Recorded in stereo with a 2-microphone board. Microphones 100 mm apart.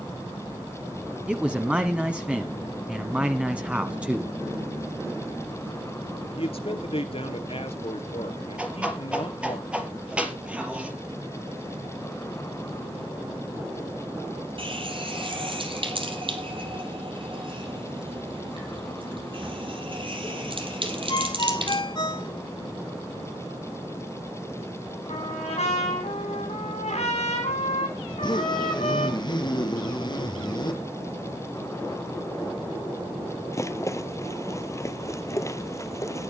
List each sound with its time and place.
1.3 s a man speaking: 10° right (ahead or behind), 1.5 m
6.4 s a man speaking: 65° left (ahead or behind), 3 m
8.6 s a whoosh: 10° right (ahead or behind), 4 m
14.6 s a running tap: 55° right (ahead or behind), 3.5 m
21.1 s a ringtone: 45° left (ahead or behind), 0.8 m
25.1 s a trumpet: 85° left, 7.5 m
28.1 s a zipper: 45° left (ahead or behind), 4.5 m
33.5 s a rattle: 30° left (ahead or behind), 1.0 m